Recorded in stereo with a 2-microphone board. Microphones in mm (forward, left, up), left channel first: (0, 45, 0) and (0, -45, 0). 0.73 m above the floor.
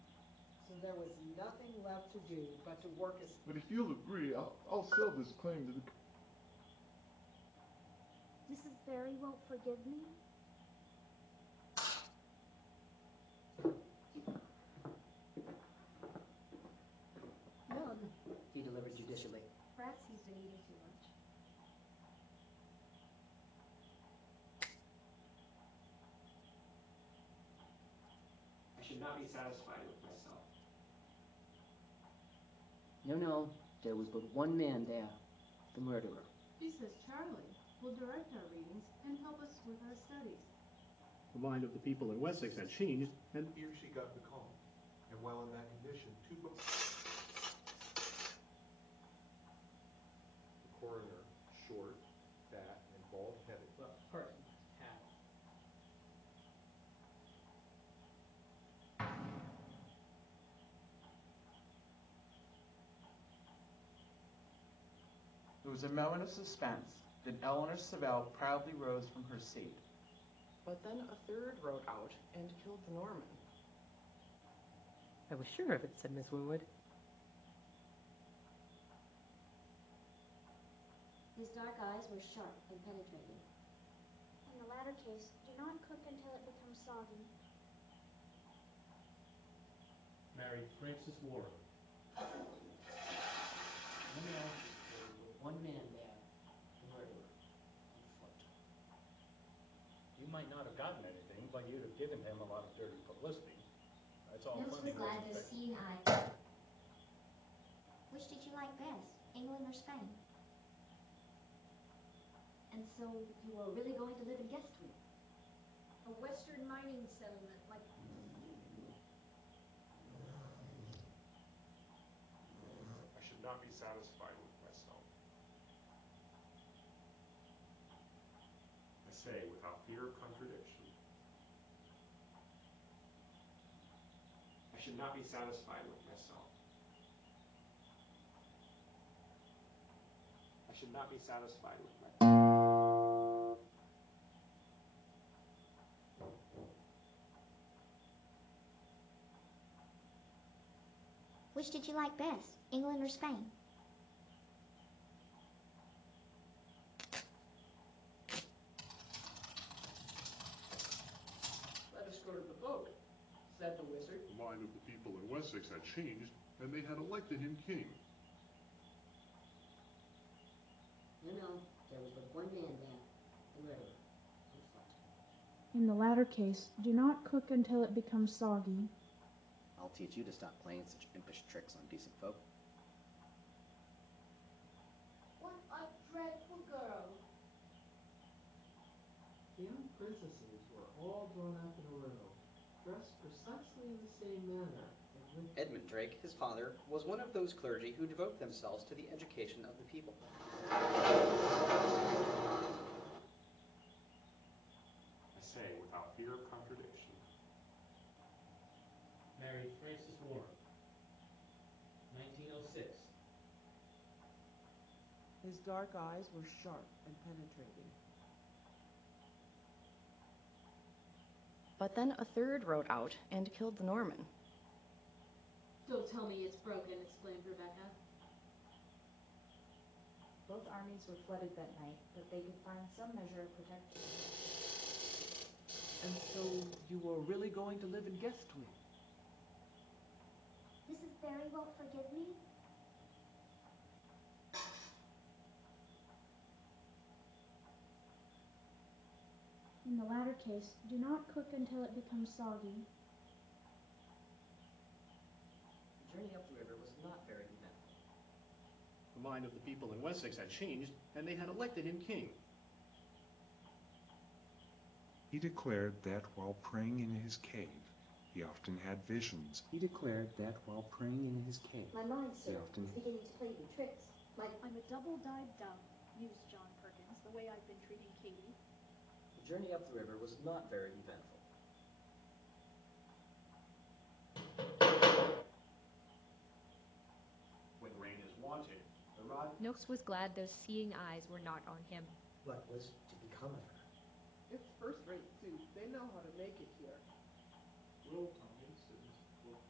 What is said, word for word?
So there was nothing left to do but to work as... But if you'll agree, I'll, I'll sell this claim to the... Missus Barry won't forgive me? None. He delivered judicially. Perhaps he's been eating too much. I should not be satisfied with myself. No, no. There was but one man there. The murderer. Missus Charlie will direct our readings and help us with our studies. The mind of the people in Wessex had changed, and here she got the call. And while in that condition, two books... The coroner, short, fat, and bald-headed. Well, of course he must have. There was a moment of suspense. Then Eleanor Savell proudly rose from her seat. But then a third rode out and killed the Norman. I was sure of it, said Miss Winwood. His dark eyes were sharp and penetrating. In the latter case, do not cook until it becomes soggy. Married Francis Warren. No, no, there was one man there, the murderer, on foot. You might not have gotten anything, but you'd have given him a lot of dirty publicity. That's all. Nils was glad to see I. Which did you like best, England or Spain? And so you are really going to live in Guestwick? A western mining settlement like... I should not be satisfied with myself. I say without fear of contradiction. I should not be satisfied with myself. I should not be satisfied with myself. Which did you like best, England or Spain? Let us go to the boat, said the wizard. The mind of the people in Wessex had changed, and they had elected him king. No, no, there was but one man there, the murderer, on foot. In the latter case, do not cook until it becomes soggy. I'll teach you to stop playing such impish tricks on decent folk. What a dreadful girl. The young princesses were all drawn up in a row, dressed precisely in the same manner. Edmund Drake, his father, was one of those clergy who devote themselves to the education of the people. I say without fear of contradiction. Married Francis Warren, nineteen oh six. His dark eyes were sharp and penetrating. But then a third rode out and killed the Norman. Don't tell me it's broken, exclaimed Rebecca. Both armies were flooded that night, but they could find some measure of protection. And so you were really going to live in Guestwick? Missus Barry won't forgive me? In the latter case, do not cook until it becomes soggy. The journey up the river was not very eventful. The mind of the people in Wessex had changed, and they had elected him king. He declared that while praying in his cave, he often had visions. He declared that while praying in his cave, my mind, sir, often... is beginning to play me tricks. My... I'm a double-dyed dumb, mused John Perkins, the way I've been treating Katie. The journey up the river was not very eventful. When rain is wanted, the rod... Nooks was glad those seeing eyes were not on him. What was to become of her? It's first-rate soup. They know how to make it here. Well, Tommy, said Mister Cook,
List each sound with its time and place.
0.7 s a woman speaking: 70° left (ahead or behind), 3.5 m; by 3.4 s 10° right (ahead or behind), 3 m
3.5 s a man speaking: 5° left (ahead or behind), 1.3 m
4.9 s a piano: 75° right (ahead or behind), 0.5 m
8.5 s a woman speaking: 20° right (ahead or behind), 1.1 m
11.8 s chewing: 40° left (ahead or behind), 4.5 m
13.6 s footsteps: 40° left (ahead or behind), 1.3 m; by 18.4 s 10° left (ahead or behind), 5.5 m
17.7 s a man speaking: 50° left (ahead or behind), 1.6 m
19.8 s a woman speaking: 5° right (ahead or behind), 6.5 m
24.6 s a finger snap: 15° left (ahead or behind), 0.5 m
28.8 s a man speaking: 5° right (ahead or behind), 8 m
33.0 s a woman speaking: 40° left (ahead or behind), 1.1 m
36.6 s a woman speaking: 45° right (ahead or behind), 5 m
41.3 s a man speaking: 25° left (ahead or behind), 1.2 m
43.5 s a man speaking: 20° right (ahead or behind), 6.5 m
46.6 s cutlery clinking: 10° left (ahead or behind), 1.1 m
50.6 s a man speaking: 35° right (ahead or behind), 2 m
53.8 s a man speaking: 5° left (ahead or behind), 6.5 m
59.0 s an explosion: 10° left (ahead or behind), 1.2 m
65.6 s a woman speaking: 40° left (ahead or behind), 1.4 m
70.7 s a woman speaking: 15° left (ahead or behind), 2 m
75.3 s a man speaking: 25° left (ahead or behind), 0.5 m
81.4 s a woman speaking: 45° left (ahead or behind), 4.5 m
84.5 s a woman speaking: 50° left (ahead or behind), 2.5 m
90.3 s a man speaking: 30° left (ahead or behind), 4.5 m
92.2 s a toilet flushing: centre (ahead or behind), 9 m
94.1 s a woman speaking: 10° left (ahead or behind), 5.5 m
100.2 s a man speaking: 60° left (ahead or behind), 2.5 m
104.5 s a woman speaking: 35° right (ahead or behind), 8 m
106.1 s a gunshot: 45° right (ahead or behind), 0.6 m
108.1 s a woman speaking: 5° left (ahead or behind), 5 m
112.7 s a woman speaking: 15° right (ahead or behind), 8 m
116.0 s a woman speaking: 10° right (ahead or behind), 8.5 m
118.0 s a zipper: 45° right (ahead or behind), 5 m
123.2 s a man speaking: 35° right (ahead or behind), 3 m
129.1 s a man speaking: 40° right (ahead or behind), 6.5 m
134.7 s a man speaking: 15° right (ahead or behind), 5 m
140.7 s a man speaking: 70° left (ahead or behind), 1.6 m
142.2 s a guitar: 75° right (ahead or behind), 0.7 m
146.2 s knocking: 35° right (ahead or behind), 6.5 m
151.6 s a woman speaking: 10° left (ahead or behind), 1.2 m
157.0 s tearing paper: 5° left (ahead or behind), 0.8 m
158.8 s typing on a keyboard: 5° left (ahead or behind), 7 m
161.9 s a woman speaking: 10° right (ahead or behind), 8.5 m
164.3 s a man speaking: 20° left (ahead or behind), 2.0 m
171.2 s a woman speaking: 40° right (ahead or behind), 6 m
175.7 s a woman speaking: 45° right (ahead or behind), 0.5 m
179.8 s a man speaking: 5° right (ahead or behind), 0.8 m
185.4 s a woman speaking: 25° right (ahead or behind), 5 m
189.6 s a woman speaking: 15° right (ahead or behind), 7 m
195.6 s a man speaking: 5° left (ahead or behind), 2.5 m
200.2 s a sliding door: 5° right (ahead or behind), 1.6 m
205.3 s a man speaking: 45° left (ahead or behind), 5.5 m
209.4 s a man speaking: 40° right (ahead or behind), 8 m
215.4 s a woman speaking: 35° left (ahead or behind), 0.8 m
221.8 s a woman speaking: 15° left (ahead or behind), 0.5 m
225.9 s a woman speaking: 40° right (ahead or behind), 6 m
230.5 s a woman speaking: 15° left (ahead or behind), 2.5 m
233.9 s crushing: 15° left (ahead or behind), 6 m
236.0 s a woman speaking: 25° left (ahead or behind), 1.3 m
240.9 s a woman speaking: centre (ahead or behind), 6.5 m
244.5 s dishes clattering: 45° right (ahead or behind), 7 m
249.8 s a woman speaking: 40° right (ahead or behind), 1.3 m
256.0 s a man speaking: 5° left (ahead or behind), 6.5 m
259.1 s a man speaking: 10° right (ahead or behind), 1.8 m
265.3 s a man speaking: centre (ahead or behind), 0.7 m
269.7 s a man speaking: 55° right (ahead or behind), 0.7 m
271.9 s a woman speaking: 40° right (ahead or behind), 3 m
274.6 s a woman speaking: 25° left (ahead or behind), 1.6 m
279.4 s a man speaking: 50° left (ahead or behind), 2.5 m
284.4 s hammering: 60° left (ahead or behind), 0.6 m
287.8 s a man speaking: 5° right (ahead or behind), 5.5 m
289.6 s a woman speaking: 15° left (ahead or behind), 0.5 m
292.4 s a man speaking: 10° left (ahead or behind), 7 m
294.5 s a woman speaking: 10° left (ahead or behind), 1.6 m
298.0 s a man speaking: 10° right (ahead or behind), 6 m